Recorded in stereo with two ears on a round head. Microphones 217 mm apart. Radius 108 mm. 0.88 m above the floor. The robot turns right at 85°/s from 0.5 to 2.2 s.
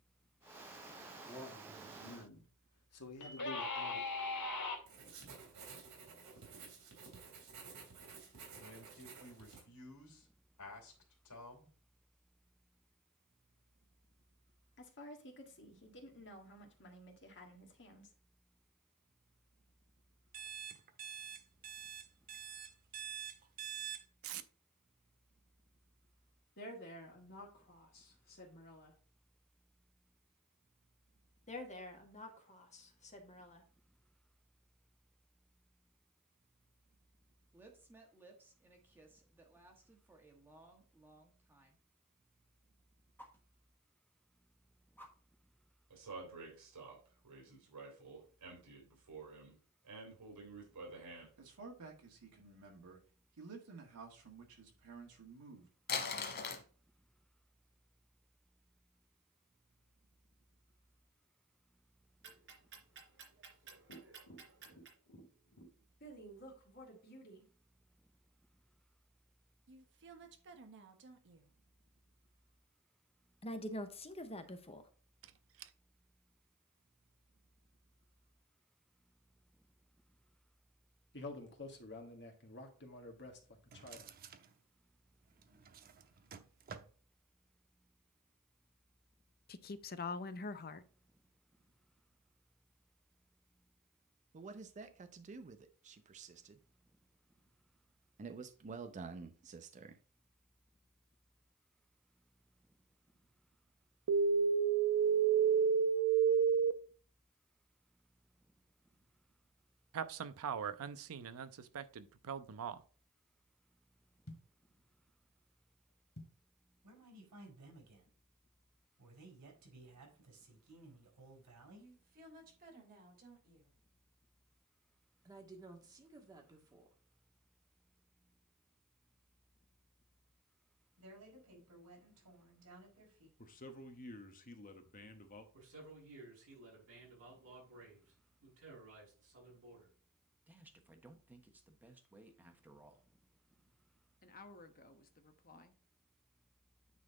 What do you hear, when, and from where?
1.2 s a man speaking: 5° right, 1.7 m; by 4.1 s 75° left, 1.7 m
3.2 s a scream: 80° left, 2.5 m
4.9 s writing: 80° right, 3 m
8.6 s a man speaking: 85° left, 3 m
14.8 s a woman speaking: 50° left (ahead or behind), 1.7 m
20.3 s an alarm clock: 35° right (ahead or behind), 0.8 m
24.2 s tape being pulled: 60° right (ahead or behind), 0.6 m
26.6 s a woman speaking: 50° left (ahead or behind), 1.7 m
31.5 s a woman speaking: 30° left (ahead or behind), 1.6 m
37.5 s a woman speaking: 10° right (ahead or behind), 1.4 m
43.2 s a whoosh: 10° left (ahead or behind), 1.4 m
45.9 s a man speaking: 80° right, 3.5 m
51.4 s a man speaking: 65° right (ahead or behind), 1.8 m
55.9 s crumpling: 40° left (ahead or behind), 1.2 m
62.2 s ticking: 50° right (ahead or behind), 3 m
63.9 s tapping: 60° left (ahead or behind), 2 m
66.0 s a woman speaking: 40° left (ahead or behind), 2.5 m
69.7 s a woman speaking: 50° right (ahead or behind), 1.3 m
73.4 s a woman speaking: 25° left (ahead or behind), 0.8 m
75.2 s a squeak: 55° right (ahead or behind), 0.6 m
81.1 s a man speaking: 50° left (ahead or behind), 1.7 m
83.7 s a drawer: 40° right (ahead or behind), 0.7 m
89.5 s a woman speaking: 40° left (ahead or behind), 0.5 m
94.3 s a man speaking: 30° right (ahead or behind), 0.6 m
98.2 s a man speaking: 30° right (ahead or behind), 0.6 m
104.1 s an alarm: 55° right (ahead or behind), 0.6 m
109.9 s a man speaking: 65° right (ahead or behind), 0.7 m
114.3 s a thud: 45° left (ahead or behind), 1.2 m
116.8 s a man speaking: 80° right, 5 m
121.8 s a woman speaking: 40° right (ahead or behind), 3 m
125.2 s a woman speaking: 15° right (ahead or behind), 1.6 m
131.0 s a woman speaking: 70° right (ahead or behind), 5 m
133.4 s a man speaking: 35° left (ahead or behind), 0.9 m
135.5 s a man speaking: 55° right (ahead or behind), 6 m
140.5 s a man speaking: 5° right (ahead or behind), 1.1 m
144.2 s a woman speaking: 35° left (ahead or behind), 0.9 m